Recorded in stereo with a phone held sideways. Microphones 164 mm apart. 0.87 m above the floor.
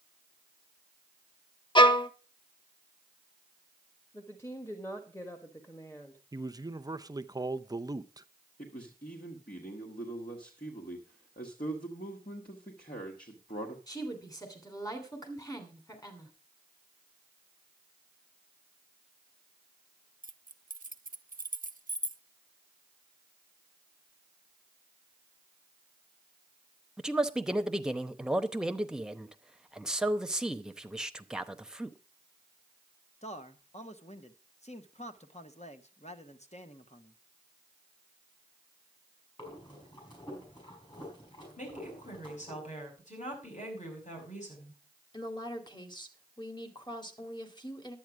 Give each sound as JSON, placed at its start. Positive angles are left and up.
{"t": 1.8, "sound": "a violin", "side_deg": 30, "distance_m": 0.7}
{"t": 4.1, "sound": "a woman speaking", "side_deg": 15, "distance_m": 1.3}
{"t": 6.3, "sound": "a man speaking", "side_deg": -25, "distance_m": 0.6}
{"t": 8.6, "sound": "a man speaking", "side_deg": 60, "distance_m": 1.5}
{"t": 13.9, "sound": "a woman speaking", "side_deg": 20, "distance_m": 3.0}
{"t": 20.2, "sound": "keys jangling", "side_deg": -55, "distance_m": 0.5}
{"t": 27.0, "sound": "a man speaking", "side_deg": -5, "distance_m": 0.8}
{"t": 33.2, "sound": "a man speaking", "side_deg": 40, "distance_m": 1.2}
{"t": 39.4, "sound": "breathing", "side_deg": 30, "distance_m": 5.0}
{"t": 41.6, "sound": "a woman speaking", "side_deg": 50, "distance_m": 5.5}
{"t": 45.1, "sound": "a woman speaking", "side_deg": 25, "distance_m": 1.9}